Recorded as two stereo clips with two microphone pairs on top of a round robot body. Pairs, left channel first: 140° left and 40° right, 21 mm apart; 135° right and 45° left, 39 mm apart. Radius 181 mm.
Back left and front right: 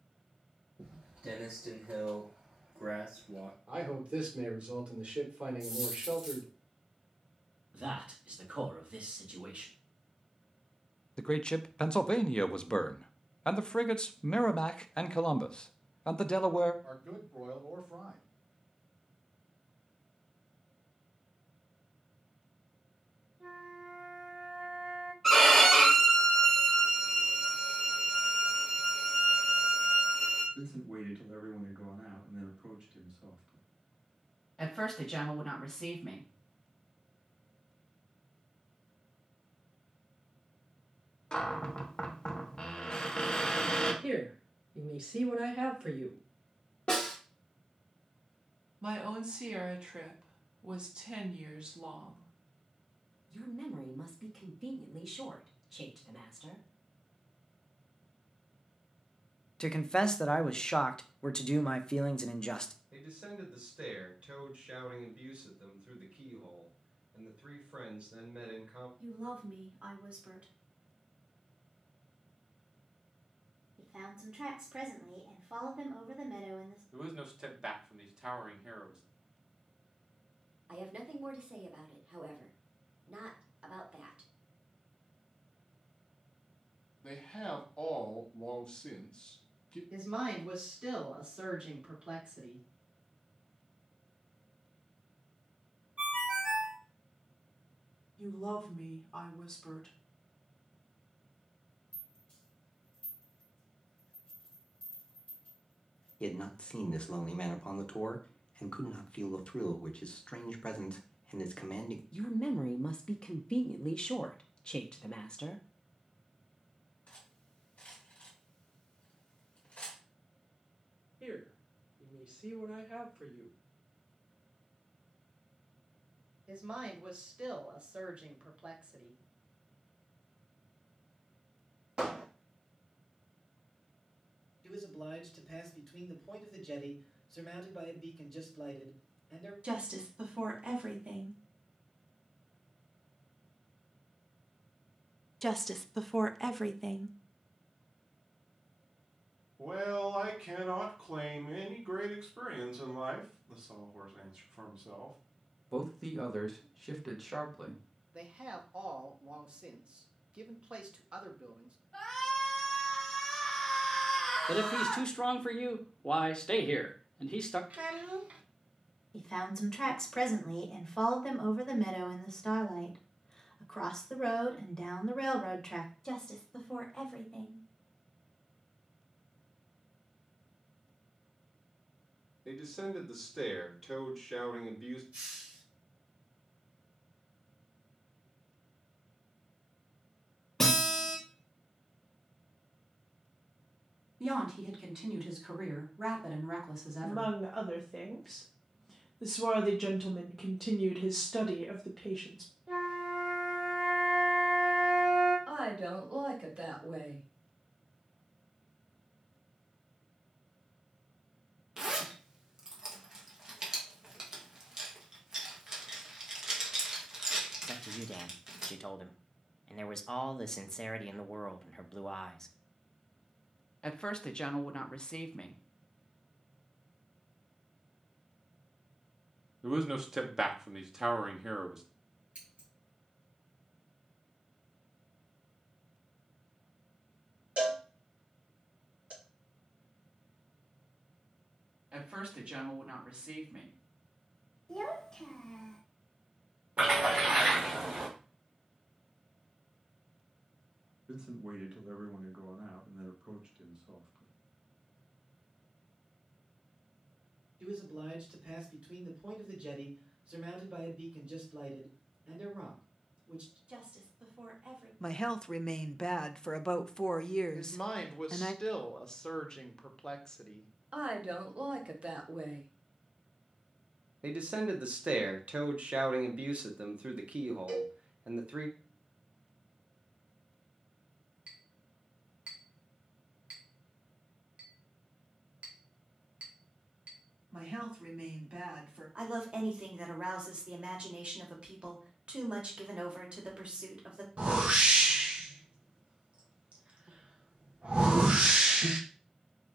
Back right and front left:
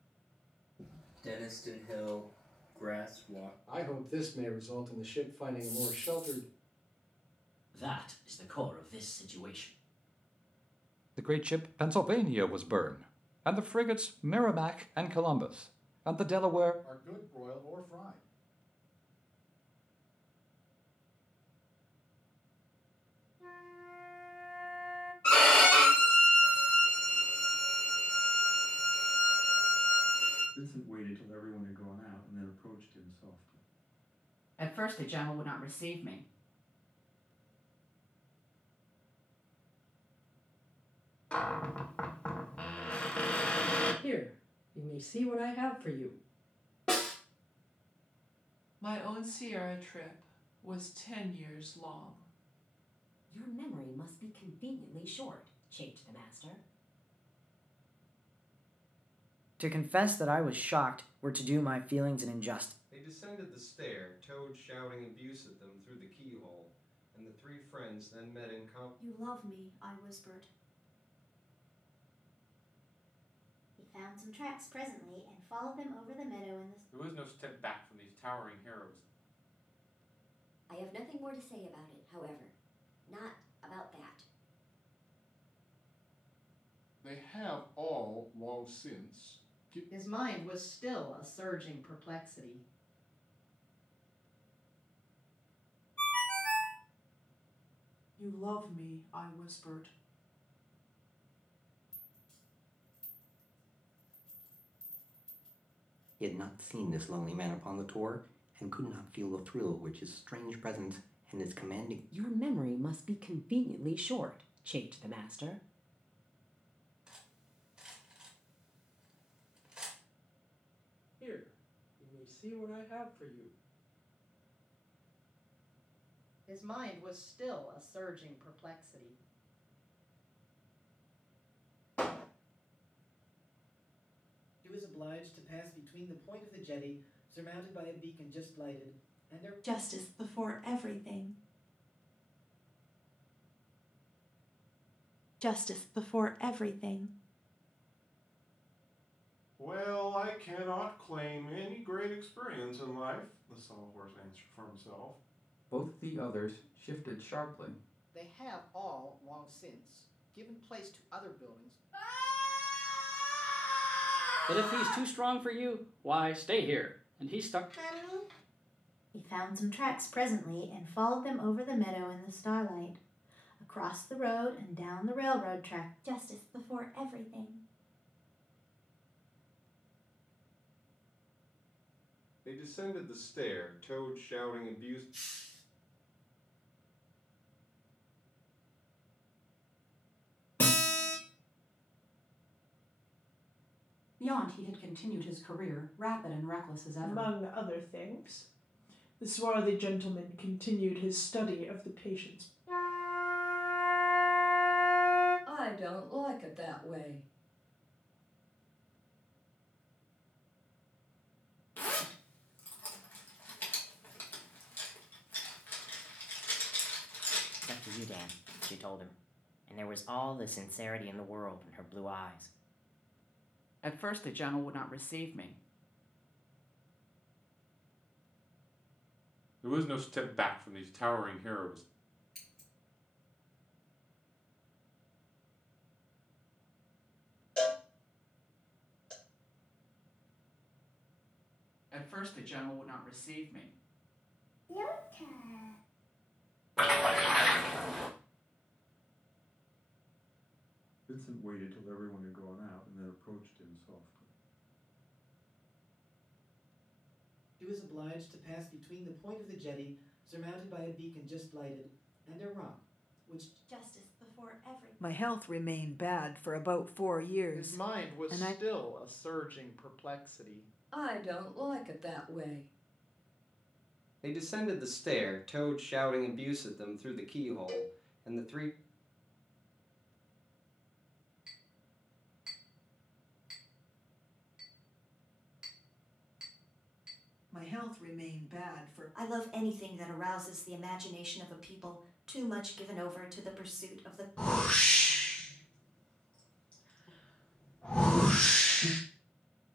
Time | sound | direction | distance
0.8 | footsteps | 20° right | 2 m
3.7 | a man speaking | 40° right | 2.0 m
5.6 | a dropped coin | 115° right | 0.7 m
7.7 | a man speaking | 55° right | 1.5 m
11.2 | a man speaking | 95° left | 0.6 m
16.8 | a man speaking | 70° right | 2 m
23.4 | a flute | 25° right | 1.1 m
25.2 | a violin | 135° right | 0.9 m
30.6 | a man speaking | 80° right | 3 m
34.6 | a woman speaking | 160° right | 1.5 m
41.3 | a cupboard door | straight behind | 1.1 m
44.0 | a woman speaking | 90° right | 1.6 m
46.9 | a snare drum | 165° left | 0.7 m
48.8 | a woman speaking | 75° right | 1.2 m
53.3 | a woman speaking | 125° right | 1.4 m
59.6 | a man speaking | 85° left | 0.7 m
62.9 | a man speaking | 30° right | 3 m
69.0 | a woman speaking | 45° right | 2 m
73.8 | a woman speaking | 25° right | 1.2 m
76.9 | a man speaking | 95° right | 1.5 m
80.7 | a woman speaking | 40° right | 1.7 m
87.0 | a man speaking | 170° left | 1.2 m
89.9 | a woman speaking | 85° right | 3 m
96.0 | a ringtone | 80° right | 3.5 m
98.2 | a woman speaking | 145° right | 1.4 m
101.9 | a rattle | 160° left | 0.9 m
106.2 | a man speaking | 100° left | 0.7 m
112.1 | a woman speaking | 95° left | 0.6 m
117.1 | cutlery clinking | 115° left | 0.7 m
121.2 | a woman speaking | 75° right | 3 m
126.5 | a woman speaking | 15° right | 1.1 m
132.0 | hammering | 80° right | 2.5 m
134.6 | a man speaking | 145° right | 2 m
139.6 | a woman speaking | 45° right | 1.4 m
145.4 | a woman speaking | 135° right | 0.7 m
149.6 | a man speaking | 80° right | 1.5 m
155.7 | a man speaking | 130° right | 0.9 m
158.1 | a man speaking | 65° right | 1.2 m
161.9 | a shout | 160° right | 1.5 m
164.5 | a man speaking | 95° left | 0.9 m
167.7 | a child speaking | 40° right | 0.8 m
169.1 | a woman speaking | 160° right | 1.3 m
176.0 | a woman speaking | 70° left | 0.8 m
182.4 | a man speaking | 125° right | 1.8 m
185.1 | a hiss | 30° right | 1.7 m
190.6 | a guitar | 155° right | 2.0 m
194.2 | a woman speaking | 105° right | 2.0 m
197.0 | a woman speaking | 130° right | 0.9 m
202.7 | a flute | 90° right | 2.5 m
205.5 | a woman speaking | 35° right | 2.0 m
211.8 | a zipper | 105° right | 1.2 m
217.7 | a man speaking | 160° right | 0.8 m
223.8 | a woman speaking | 175° right | 0.5 m
229.6 | a man speaking | 35° right | 0.9 m
232.3 | scissors | 50° right | 3 m
237.6 | a cowbell | 65° right | 3 m
241.9 | a woman speaking | 65° right | 1.8 m
244.7 | a child speaking | 165° right | 1.2 m
246.8 | a splash | 45° right | 0.9 m
251.1 | a man speaking | 90° right | 1.3 m
257.6 | a man speaking | 35° right | 2 m
263.7 | a woman speaking | 65° right | 2 m
265.0 | a woman speaking | 170° right | 0.5 m
267.5 | a woman speaking | 170° right | 1.0 m
270.9 | a woman speaking | 30° right | 1.1 m
274.2 | a man speaking | 35° right | 0.8 m
277.7 | a cowbell | 50° right | 3 m
281.5 | a clink | 25° right | 0.8 m
287.5 | a woman speaking | 35° right | 2.5 m
289.1 | a woman speaking | 25° right | 1.5 m
294.4 | a whoosh | 70° right | 0.8 m